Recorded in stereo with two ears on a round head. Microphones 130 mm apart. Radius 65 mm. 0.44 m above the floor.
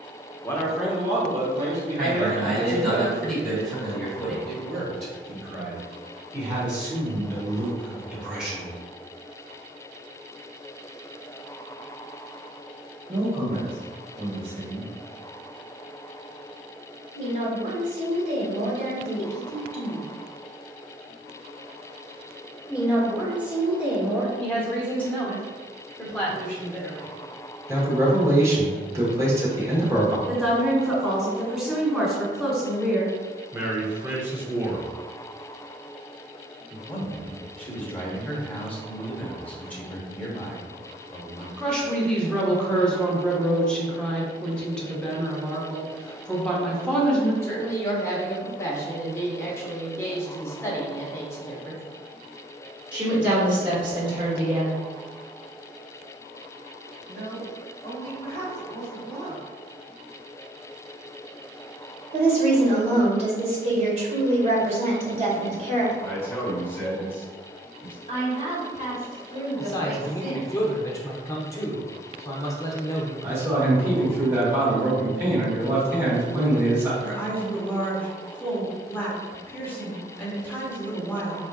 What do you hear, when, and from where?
0.4 s a man speaking: 20° left (ahead or behind), 0.8 m; by 3.0 s 65° right (ahead or behind), 2 m
2.0 s a man speaking: centre (ahead or behind), 1.8 m
4.5 s a man speaking: 20° right (ahead or behind), 1.7 m
6.3 s a man speaking: 5° right (ahead or behind), 1.4 m
13.1 s a man speaking: 35° right (ahead or behind), 1.2 m
17.1 s a woman speaking: 50° right (ahead or behind), 2.0 m
22.7 s a woman speaking: 10° right (ahead or behind), 1.2 m
24.4 s a woman speaking: 10° left (ahead or behind), 1.1 m
27.7 s a man speaking: 20° right (ahead or behind), 1.3 m
30.3 s a woman speaking: centre (ahead or behind), 1.7 m
33.5 s a man speaking: 15° right (ahead or behind), 0.8 m
36.9 s a man speaking: 10° left (ahead or behind), 1.0 m
41.6 s a woman speaking: 5° left (ahead or behind), 0.8 m
47.4 s a woman speaking: 20° left (ahead or behind), 1.0 m
52.9 s a woman speaking: 15° right (ahead or behind), 1.3 m
57.1 s a woman speaking: 45° right (ahead or behind), 1.8 m
62.1 s a woman speaking: 45° right (ahead or behind), 2.0 m
66.0 s a man speaking: 15° left (ahead or behind), 1.5 m
68.1 s a woman speaking: 45° right (ahead or behind), 1.6 m
69.6 s a man speaking: 20° left (ahead or behind), 0.8 m
73.2 s a man speaking: 20° right (ahead or behind), 1.6 m
77.0 s a woman speaking: 15° left (ahead or behind), 1.1 m